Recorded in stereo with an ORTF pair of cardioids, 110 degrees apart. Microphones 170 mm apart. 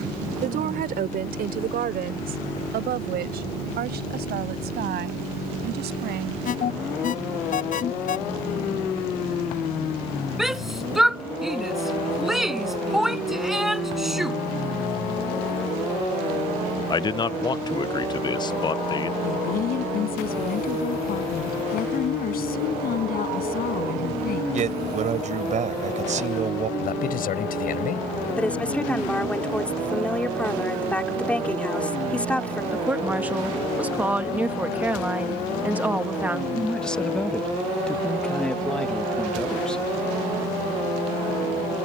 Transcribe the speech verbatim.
The door had opened into the gardens, above which arched a starlit sky, into spring. Mister Penis, please point and shoot! I did not want to agree to this, but the alien princess went to her apartment, yet her nurse soon found out the sorrow in her face. Yet, when I drew back, I could see no walk. Will that be deserting to the enemy? But as Mister Dunbar went towards the familiar parlor at the back of the banking house, he stopped for the court-martial was called near Fort Caroline, and all were found. What am I to say about it? To whom can I apply to appoint others?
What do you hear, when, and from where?
0.4 s a woman speaking: 55° right; by 6.3 s 75° right
6.5 s an alarm: 50° left
10.4 s a shout: straight ahead
16.9 s a man speaking: 25° left
19.2 s a woman speaking: 60° left
24.5 s a man speaking: 45° right
26.8 s a man speaking: 60° left
28.4 s a woman speaking: 5° left
32.7 s a woman speaking: 10° right
36.5 s a man speaking: 5° left